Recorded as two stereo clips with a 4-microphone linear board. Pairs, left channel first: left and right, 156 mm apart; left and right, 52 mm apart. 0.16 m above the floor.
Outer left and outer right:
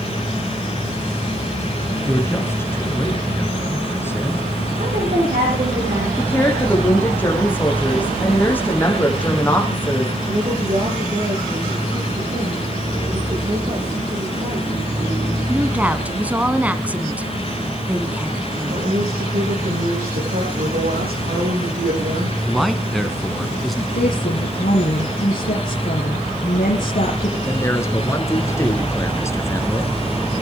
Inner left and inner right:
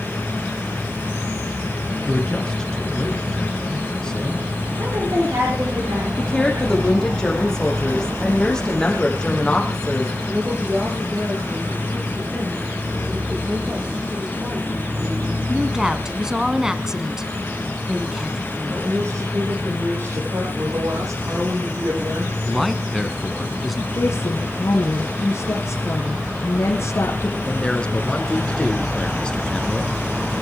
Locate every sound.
2.0 s a man speaking: 15° left (ahead or behind), 2.5 m
4.8 s a woman speaking: 65° right (ahead or behind), 10 m
6.2 s a woman speaking: 10° left (ahead or behind), 6.5 m
10.3 s a woman speaking: 40° right (ahead or behind), 5 m
15.5 s a woman speaking: 10° right (ahead or behind), 1.3 m
18.7 s a woman speaking: 65° right (ahead or behind), 7.5 m
20.6 s a woman speaking: 80° right, 7.5 m
22.4 s a man speaking: centre (ahead or behind), 1.4 m
23.9 s a woman speaking: 60° left (ahead or behind), 3 m
27.4 s a man speaking: 20° left (ahead or behind), 2.5 m